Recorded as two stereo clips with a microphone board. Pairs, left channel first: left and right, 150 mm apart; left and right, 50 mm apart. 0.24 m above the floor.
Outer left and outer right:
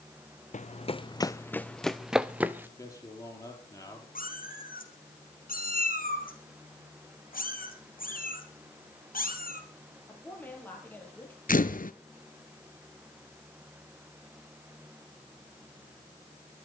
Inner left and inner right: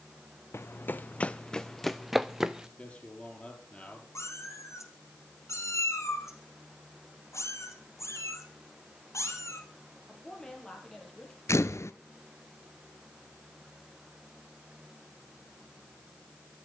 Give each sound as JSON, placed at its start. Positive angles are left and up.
{"t": 0.5, "sound": "running footsteps", "side_deg": 55, "distance_m": 0.8}
{"t": 2.8, "sound": "a man speaking", "side_deg": 20, "distance_m": 6.5}
{"t": 4.2, "sound": "a cat meowing", "side_deg": 70, "distance_m": 3.5}
{"t": 10.1, "sound": "a woman speaking", "side_deg": 10, "distance_m": 5.5}
{"t": 11.5, "sound": "a camera shutter", "side_deg": 70, "distance_m": 1.1}